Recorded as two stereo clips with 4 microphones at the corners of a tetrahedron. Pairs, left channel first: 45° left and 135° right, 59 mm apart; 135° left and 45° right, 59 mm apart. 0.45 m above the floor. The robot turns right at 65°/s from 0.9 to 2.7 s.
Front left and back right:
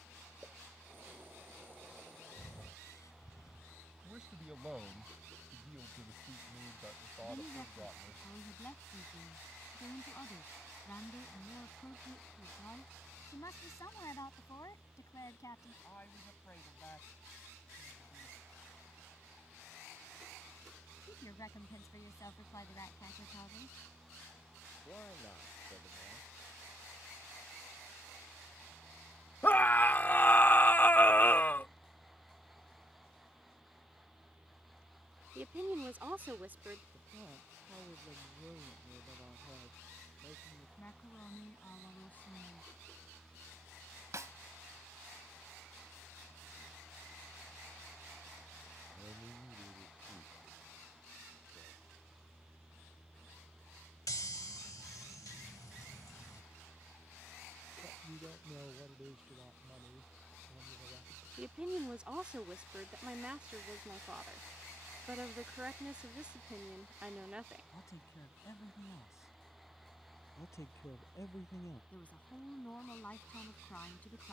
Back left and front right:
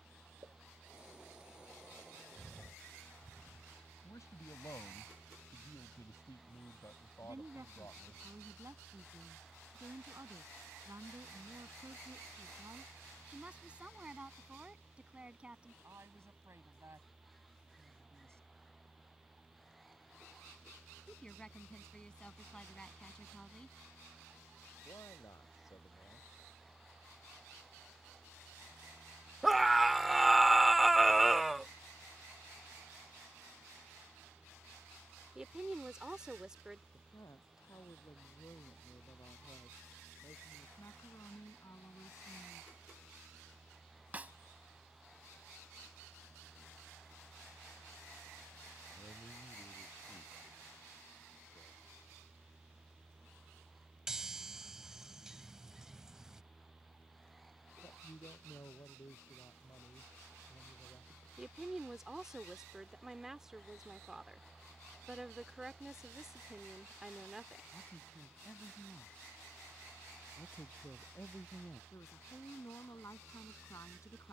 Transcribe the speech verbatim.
Wish to be alone to yield to the sweet mood that the thought of her brought me. How he blessed people, turn to others, grander and more appropriate to his life. He must be somewhere about the fort, declared Captain. I was afraid of that. Keep your recompense for yourself, replied the rat catcher calmly. Why not, said the man. The opinion was also whispered. The plant towered luxuriantly above our heads, making it macaroni a la routine. Only needed a treat. But you don't know what it is to want money. The opinion was also whispered that my master was my father. But of the correctness of this opinion, I know nothing. I'll take care of everything else. I'll take care of everything else. There was a whole normal lifetime of crime to be crime.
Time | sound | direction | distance
0.4 | a pop | 50° right | ?
2.4 | breathing | 45° left | ?
4.0 | a man speaking | 150° left | ?
7.2 | a woman speaking | 10° right | ?
13.3 | a woman speaking | 25° left | ?
15.8 | a woman speaking | 10° right | ?
21.1 | a woman speaking | 60° left | ?
24.9 | a man speaking | 105° left | ?
29.4 | a scream | 45° left | ?
35.4 | a woman speaking | 115° right | ?
36.9 | a woman speaking | 150° left | ?
40.8 | a woman speaking | 105° left | ?
44.1 | a snare drum | 110° right | ?
48.9 | a man speaking | 160° left | ?
54.1 | a chime | 35° left | ?
57.8 | a man speaking | 145° left | ?
61.4 | a woman speaking | 110° right | ?
67.7 | a man speaking | 65° left | ?
70.4 | a man speaking | 80° left | ?
71.9 | a woman speaking | 110° left | ?